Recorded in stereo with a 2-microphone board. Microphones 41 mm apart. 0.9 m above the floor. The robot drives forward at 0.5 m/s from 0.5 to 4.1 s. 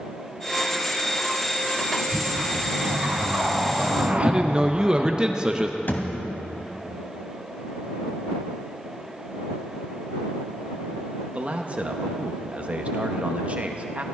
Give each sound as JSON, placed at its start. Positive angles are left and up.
{"t": 2.1, "sound": "a whoosh", "side_deg": -60, "distance_m": 1.2}
{"t": 4.2, "sound": "a man speaking", "side_deg": -25, "distance_m": 0.7}
{"t": 5.9, "sound": "a thud", "side_deg": 60, "distance_m": 1.6}
{"t": 11.3, "sound": "a man speaking", "side_deg": -45, "distance_m": 1.1}